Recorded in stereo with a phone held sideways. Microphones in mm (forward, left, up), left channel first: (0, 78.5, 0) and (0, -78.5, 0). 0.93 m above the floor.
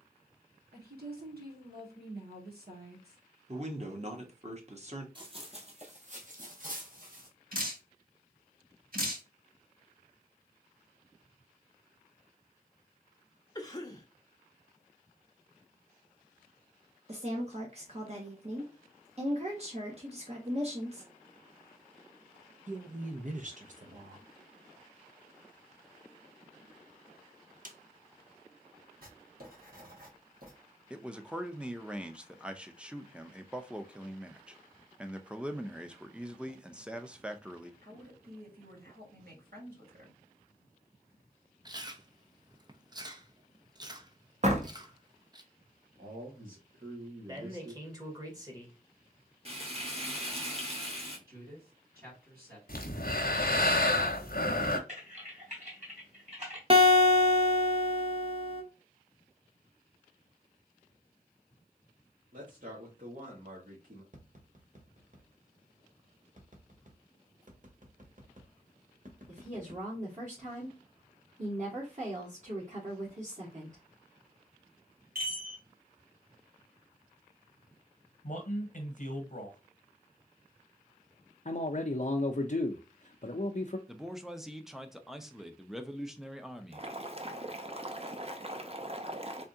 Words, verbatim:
And he doesn't even love me now besides. The window, not at first discerned. The Sam Clarks called that evening and encouraged her to describe the missions. He only administers the law. It was accordingly arranged that I should shoot him a buffalo-killing match, and the preliminaries were easily and satisfactorily... How would it be if you were to help me make friends with her? All is early Then they came to a great city. Judith, chapter seven. Let's start with the one, Margaret King. If he is wrong the first time, he never fails to recover with his second. Mutton and veal broth. I'm already long overdue, but it will be for... The bourgeoisie tried to isolate the revolutionary army.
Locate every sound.
0.7 s a woman speaking: 85° right, 1.9 m
3.5 s a man speaking: 45° right (ahead or behind), 1.2 m
5.2 s running footsteps: 30° right (ahead or behind), 1.2 m; by 7.3 s 65° right (ahead or behind), 2 m
7.5 s dripping: 65° right (ahead or behind), 2.5 m
13.6 s a cough: 25° left (ahead or behind), 0.7 m
17.1 s a woman speaking: 40° right (ahead or behind), 0.9 m
22.7 s a woman speaking: 55° right (ahead or behind), 0.7 m
27.6 s a snare drum: 55° right (ahead or behind), 0.6 m
29.0 s writing: 70° right (ahead or behind), 1.7 m
30.9 s a man speaking: 5° right (ahead or behind), 0.5 m
37.8 s a woman speaking: 80° right, 3 m
41.6 s chewing: 25° right (ahead or behind), 0.6 m
44.4 s a door slam: 50° right (ahead or behind), 0.9 m
46.0 s a man speaking: 65° right (ahead or behind), 1.7 m
47.3 s a man speaking: 25° right (ahead or behind), 1.5 m
49.5 s frying: 40° right (ahead or behind), 1.4 m
51.3 s a man speaking: 85° right, 3 m
52.7 s breathing: 70° left (ahead or behind), 0.8 m
54.9 s typing on a keyboard: 50° right (ahead or behind), 2.5 m
56.7 s a guitar: 35° right (ahead or behind), 0.8 m
62.3 s a man speaking: 65° right (ahead or behind), 1.5 m
64.1 s tapping: 55° right (ahead or behind), 0.9 m
69.3 s a woman speaking: 55° right (ahead or behind), 1.6 m
75.2 s a chime: 75° right (ahead or behind), 2.5 m
78.2 s a man speaking: 55° left (ahead or behind), 1.1 m
81.5 s a man speaking: 50° left (ahead or behind), 0.5 m
83.9 s a man speaking: centre (ahead or behind), 0.5 m
86.7 s boiling: 40° right (ahead or behind), 0.6 m